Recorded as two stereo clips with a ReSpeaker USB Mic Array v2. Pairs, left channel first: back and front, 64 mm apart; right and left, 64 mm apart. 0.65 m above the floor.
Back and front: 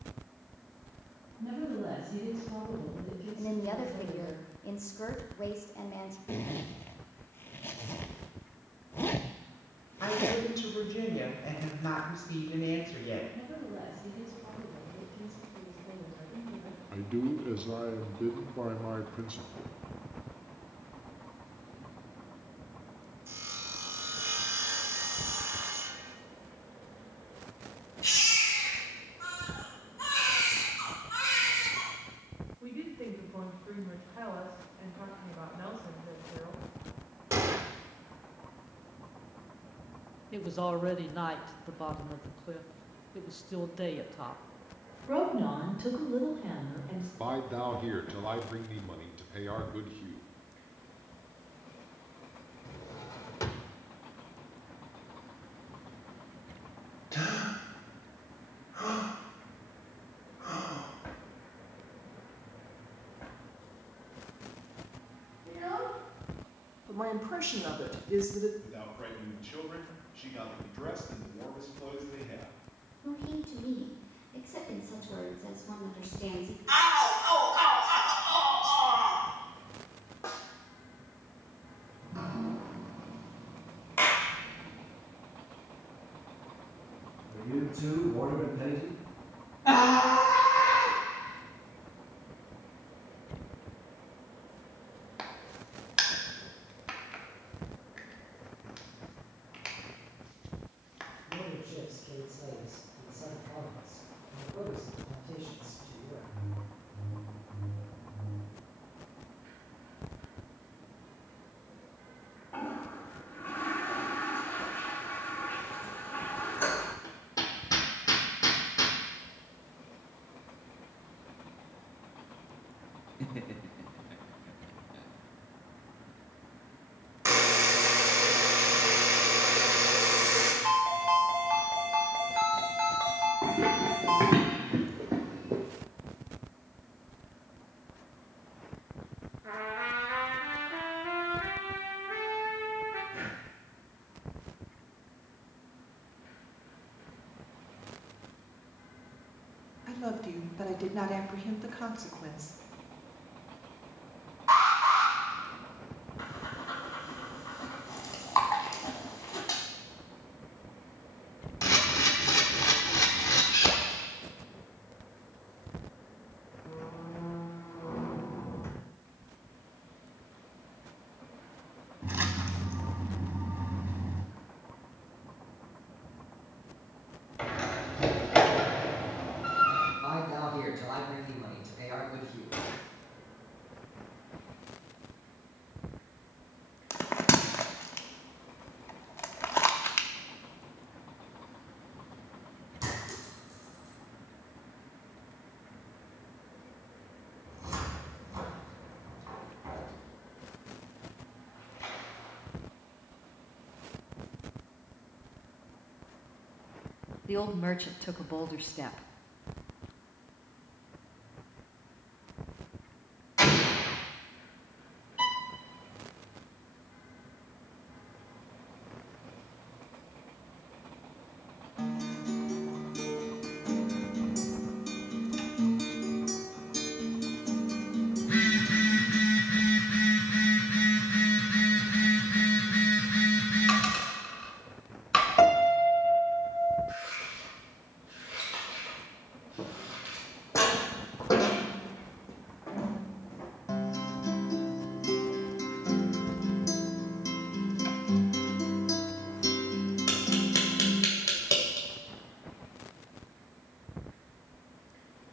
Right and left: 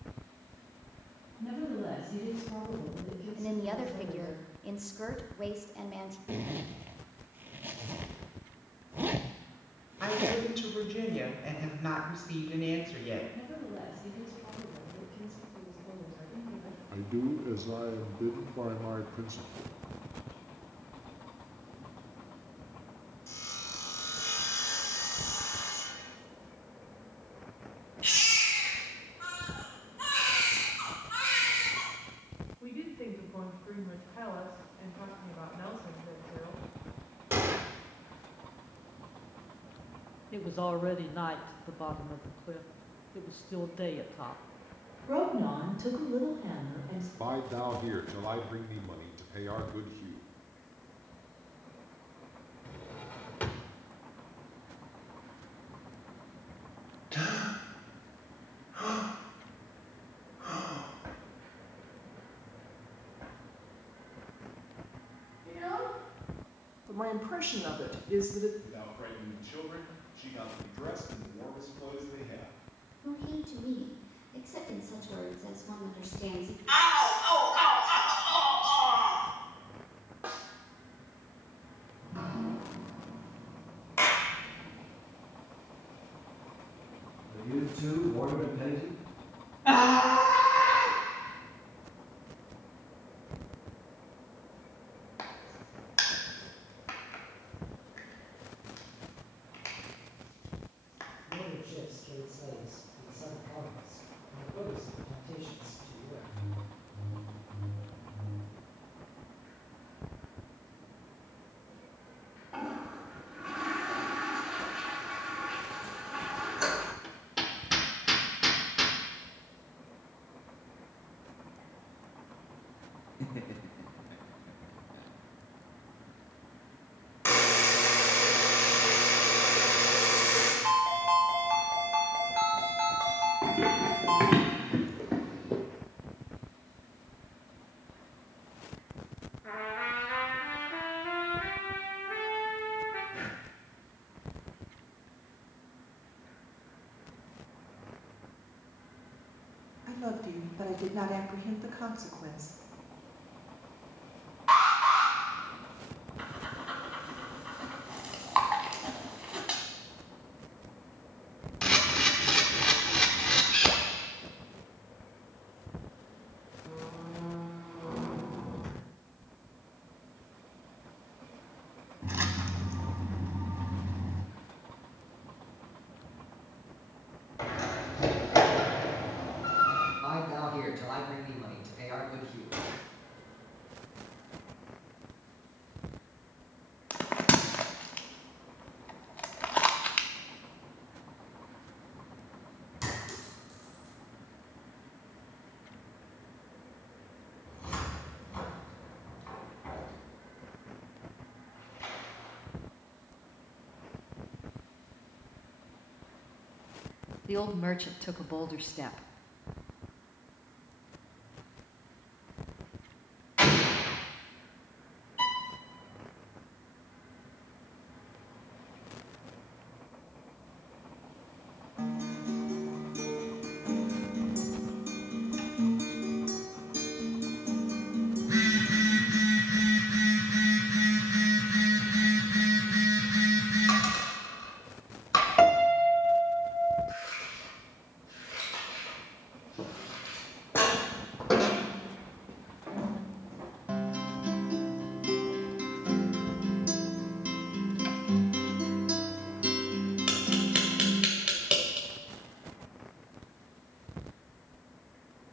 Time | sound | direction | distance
1.4 | a woman speaking | 5° right | 4.5 m
3.4 | a woman speaking | 175° left | 1.1 m
6.3 | a zipper | 140° left | 0.5 m
10.0 | a woman speaking | 175° right | 2.5 m
13.3 | a woman speaking | 15° right | 6 m
16.9 | a man speaking | 70° left | 0.9 m
23.3 | sawing | 50° right | 0.5 m
28.0 | a baby crying | 150° right | 3.5 m
32.6 | a woman speaking | 45° right | 2.5 m
37.3 | a gunshot | 40° left | 0.7 m
40.3 | a man speaking | 100° right | 0.7 m
45.1 | a woman speaking | 65° left | 2.5 m
47.2 | a man speaking | 65° left | 1.0 m
52.6 | a drawer | 155° right | 0.6 m
57.1 | a gasp | 160° right | 2.5 m
61.0 | a drawer | 125° left | 1.6 m
65.5 | a child speaking | 15° left | 3 m
66.9 | a woman speaking | 40° left | 1.3 m
68.6 | a man speaking | 100° right | 3 m
73.0 | a woman speaking | 130° right | 3 m
76.7 | a shout | 20° right | 4 m
80.2 | a snare drum | 150° left | 1.3 m
82.0 | dripping | 30° left | 2 m
84.0 | a clap | 135° right | 0.9 m
87.3 | a man speaking | 35° right | 5.5 m
89.7 | a scream | 150° right | 4 m
95.2 | a crack | 75° right | 1.5 m
101.3 | a man speaking | 60° right | 5.5 m
106.3 | a whoosh | 40° right | 4 m
112.5 | a toilet flushing | 160° left | 0.8 m
117.0 | hammering | straight behind | 1.4 m
123.2 | laughter | 110° right | 1.2 m
127.2 | a buzzer | 40° right | 1.5 m
130.6 | a ringtone | 45° left | 1.9 m
133.4 | running footsteps | 5° left | 4 m
139.4 | a trumpet | 35° right | 1.9 m
143.1 | breathing | 40° right | 1.0 m
149.9 | a woman speaking | 90° left | 1.5 m
154.5 | an alarm | 5° left | 4 m
156.2 | breathing | 160° left | 1.5 m
161.6 | a camera shutter | 165° right | 1.3 m
166.7 | a squeak | 170° right | 0.7 m
172.0 | a splash | 45° left | 0.8 m
177.4 | a door slam | 105° right | 2 m
180.0 | a man speaking | 15° right | 6 m
182.5 | a gunshot | 135° left | 0.7 m
186.9 | a bell | 150° right | 0.6 m
192.8 | a clink | straight ahead | 4.5 m
197.5 | a cupboard door | 25° right | 1.9 m
201.5 | a splash | 140° right | 3 m
207.3 | a woman speaking | 140° right | 0.7 m
213.4 | an explosion | 155° right | 3 m
215.2 | a violin | 55° right | 0.9 m
221.8 | a guitar | 95° left | 0.8 m
228.2 | a phone buzzing | 120° left | 2.0 m
233.7 | a dropped coin | 100° right | 1.6 m
235.4 | a piano | 165° right | 1.2 m
236.9 | scissors | 60° right | 4.5 m
239.6 | footsteps | 120° right | 2.5 m
243.7 | a guitar | 155° left | 0.5 m
250.1 | tapping | 160° left | 1.8 m